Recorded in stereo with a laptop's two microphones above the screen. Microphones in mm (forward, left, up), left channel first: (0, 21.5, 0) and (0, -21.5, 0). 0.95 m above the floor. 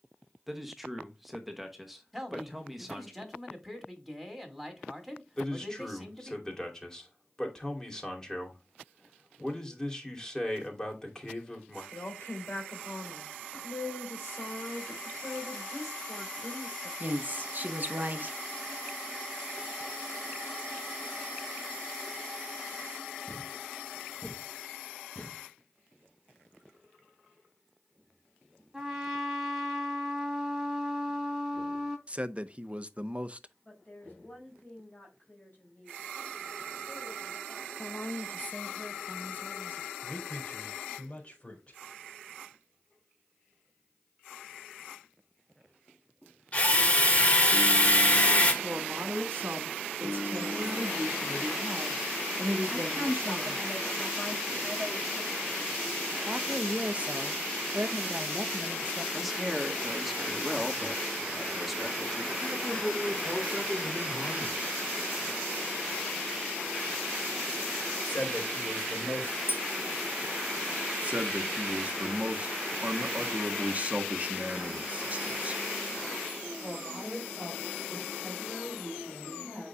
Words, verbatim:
"That is true," said the Duchess. Tell "But me, tell me, Sancho..." "These gentlemen appear to be gay and light-hearted?" "That is true," said the Duchess. "But tell me, Sancho, what is this you say about the cave of my..." It all came back upon her. Knowing the sorrow, but declared the discord innocent. Yes, she was right. Said that he was the most... But there is one thing not clear to me. Allowing to save her from his letters. We creatures, too much fruit. For water itself, its temporary use may be held, and it is very solid. After a year or so, Bert had got nothing except this hair. It does very well, but I was referred Said that he was the most. Said that he was the most unutterably selfish man in existence. For water itself, its temporary use may be held.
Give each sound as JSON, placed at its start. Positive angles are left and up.
{"t": 0.5, "sound": "a man speaking", "side_deg": -5, "distance_m": 0.9}
{"t": 2.1, "sound": "a man speaking", "side_deg": 0, "distance_m": 2.5}
{"t": 5.4, "sound": "a man speaking", "side_deg": 15, "distance_m": 3.0}
{"t": 11.9, "sound": "a woman speaking", "side_deg": 80, "distance_m": 3.0}
{"t": 17.0, "sound": "a woman speaking", "side_deg": -45, "distance_m": 0.8}
{"t": 23.3, "sound": "a thud", "side_deg": 40, "distance_m": 3.0}
{"t": 28.7, "sound": "a trumpet", "side_deg": -10, "distance_m": 2.0}
{"t": 32.1, "sound": "a man speaking", "side_deg": -30, "distance_m": 0.6}
{"t": 33.6, "sound": "a woman speaking", "side_deg": 40, "distance_m": 5.0}
{"t": 37.8, "sound": "a woman speaking", "side_deg": 45, "distance_m": 0.7}
{"t": 40.0, "sound": "a man speaking", "side_deg": 35, "distance_m": 3.5}
{"t": 46.5, "sound": "a drill", "side_deg": 35, "distance_m": 3.0}
{"t": 48.6, "sound": "a woman speaking", "side_deg": -50, "distance_m": 1.7}
{"t": 52.7, "sound": "a woman speaking", "side_deg": 30, "distance_m": 2.0}
{"t": 56.3, "sound": "a woman speaking", "side_deg": -35, "distance_m": 0.7}
{"t": 59.1, "sound": "a man speaking", "side_deg": -5, "distance_m": 1.7}
{"t": 62.4, "sound": "a man speaking", "side_deg": 25, "distance_m": 1.5}
{"t": 68.0, "sound": "a man speaking", "side_deg": 55, "distance_m": 4.0}
{"t": 69.5, "sound": "tapping", "side_deg": 60, "distance_m": 0.5}
{"t": 71.0, "sound": "a man speaking", "side_deg": -35, "distance_m": 1.0}
{"t": 76.6, "sound": "a woman speaking", "side_deg": 30, "distance_m": 3.0}